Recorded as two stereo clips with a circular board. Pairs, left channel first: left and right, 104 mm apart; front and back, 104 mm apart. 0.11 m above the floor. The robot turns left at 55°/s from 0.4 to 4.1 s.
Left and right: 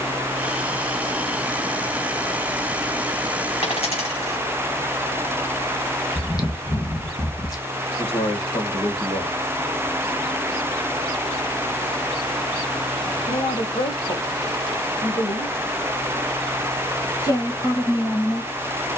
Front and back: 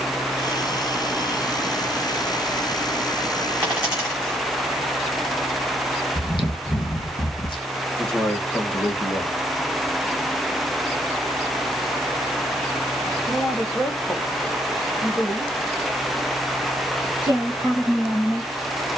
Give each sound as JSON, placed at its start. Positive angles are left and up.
{"t": 3.6, "sound": "a dropped coin", "azimuth_deg": 110, "distance_m": 3.5}
{"t": 6.2, "sound": "chewing", "azimuth_deg": 40, "distance_m": 1.4}
{"t": 8.0, "sound": "a man speaking", "azimuth_deg": 80, "distance_m": 3.5}
{"t": 13.3, "sound": "a woman speaking", "azimuth_deg": 75, "distance_m": 4.5}
{"t": 17.2, "sound": "a woman speaking", "azimuth_deg": 50, "distance_m": 2.0}